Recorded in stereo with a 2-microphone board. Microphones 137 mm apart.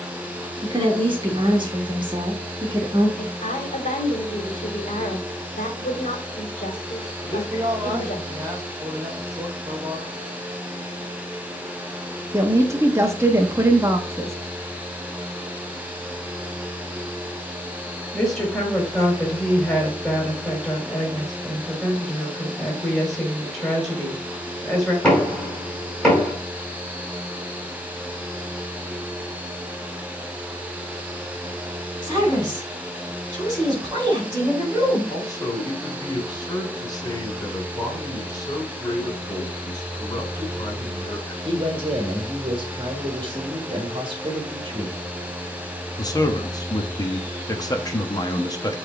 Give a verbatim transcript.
He could at least be honest with himself. He could own. If I abandoned you to the arrow, that would not be justice, but Speaking of us, we have injustice. spoiler episode prologue. They'll need to be dusted and put in boxes. Mister Pembroke thought that he had a bad effect on Agnes and prevented her from acquiescing in the tragedy. As re- Cyrus! Josie is play acting in the room! Also, it would be absurd to say that a body of so great a bulk is corrupted by the air. He went in and he was kindly received and hospitably treated. The servants, with the exception of my own especial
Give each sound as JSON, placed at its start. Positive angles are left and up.
{"t": 0.6, "sound": "a woman speaking", "side_deg": -35, "distance_m": 1.4}
{"t": 3.2, "sound": "a woman speaking", "side_deg": 65, "distance_m": 2.0}
{"t": 7.2, "sound": "a man speaking", "side_deg": -25, "distance_m": 2.0}
{"t": 12.3, "sound": "a woman speaking", "side_deg": -20, "distance_m": 0.9}
{"t": 18.1, "sound": "a woman speaking", "side_deg": 5, "distance_m": 4.0}
{"t": 25.0, "sound": "knocking", "side_deg": 5, "distance_m": 3.5}
{"t": 32.0, "sound": "a woman speaking", "side_deg": -25, "distance_m": 3.5}
{"t": 35.1, "sound": "a man speaking", "side_deg": 25, "distance_m": 2.5}
{"t": 41.5, "sound": "a man speaking", "side_deg": -40, "distance_m": 1.4}
{"t": 46.0, "sound": "a man speaking", "side_deg": 25, "distance_m": 0.9}